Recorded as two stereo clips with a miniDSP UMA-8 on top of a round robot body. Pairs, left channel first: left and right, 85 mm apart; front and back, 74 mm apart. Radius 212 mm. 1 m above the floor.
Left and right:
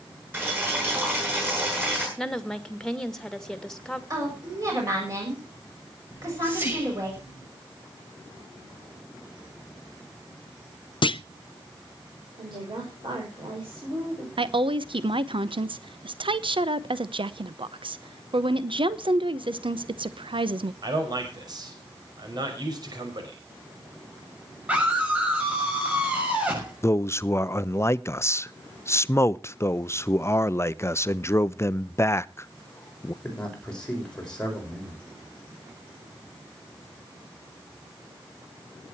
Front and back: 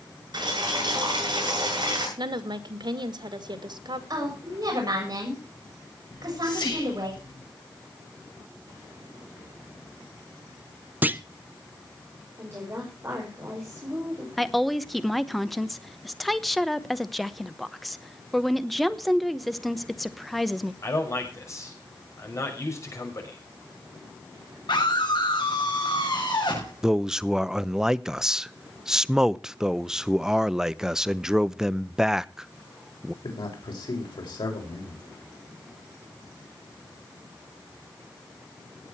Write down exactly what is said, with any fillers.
None of my companions had as yet discovered. Oh, never mind then. Cassandra turned away. And a rough firefly smooth. I always keep my conscience as tight shut up as a jack-in-a-box, where when it jumps into existence, it surprises me. I don't like this. I'm not used to company. Those who are unlike us smote those who are like us and drove them back. We could not proceed for several minutes.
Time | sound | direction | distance
0.3 | boiling | 155° right | 8.5 m
2.2 | a woman speaking | 175° left | 2.0 m
4.1 | a woman speaking | 140° right | 7 m
6.1 | whispering | 20° right | 8.5 m
11.0 | a clunk | 115° left | 0.5 m
12.4 | a woman speaking | 120° right | 5 m
14.4 | a woman speaking | 90° right | 1.2 m
20.8 | a man speaking | 50° right | 5.5 m
24.7 | a scream | 15° right | 6.5 m
26.8 | a man speaking | 105° left | 0.8 m
33.2 | a man speaking | 10° left | 5.5 m